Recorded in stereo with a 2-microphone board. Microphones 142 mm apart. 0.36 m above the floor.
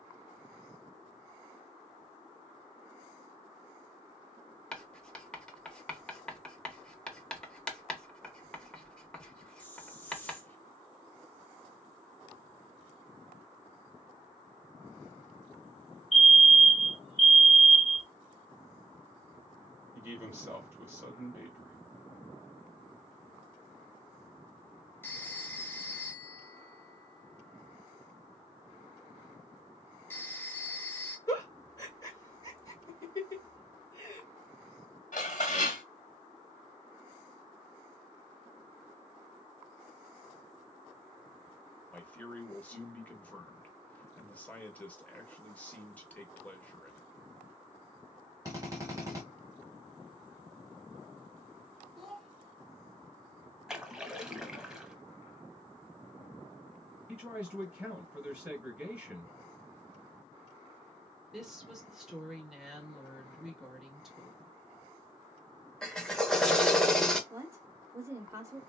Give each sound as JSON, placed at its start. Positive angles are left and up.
{"t": 4.7, "sound": "writing", "side_deg": 5, "distance_m": 0.7}
{"t": 9.6, "sound": "a hiss", "side_deg": 10, "distance_m": 0.7}
{"t": 16.1, "sound": "a fire alarm", "side_deg": 5, "distance_m": 1.9}
{"t": 19.9, "sound": "a man speaking", "side_deg": -20, "distance_m": 1.3}
{"t": 25.0, "sound": "a phone ringing", "side_deg": 15, "distance_m": 0.6}
{"t": 31.3, "sound": "a giggle", "side_deg": 25, "distance_m": 1.3}
{"t": 35.1, "sound": "dishes clattering", "side_deg": 60, "distance_m": 1.3}
{"t": 41.9, "sound": "a man speaking", "side_deg": 10, "distance_m": 0.8}
{"t": 48.5, "sound": "a drill", "side_deg": -25, "distance_m": 1.5}
{"t": 52.0, "sound": "a child speaking", "side_deg": 0, "distance_m": 0.8}
{"t": 53.7, "sound": "a splash", "side_deg": -5, "distance_m": 0.6}
{"t": 57.1, "sound": "a man speaking", "side_deg": -10, "distance_m": 1.7}
{"t": 61.3, "sound": "a woman speaking", "side_deg": -5, "distance_m": 0.9}
{"t": 65.8, "sound": "a drill", "side_deg": 5, "distance_m": 0.7}
{"t": 67.3, "sound": "a woman speaking", "side_deg": -20, "distance_m": 0.8}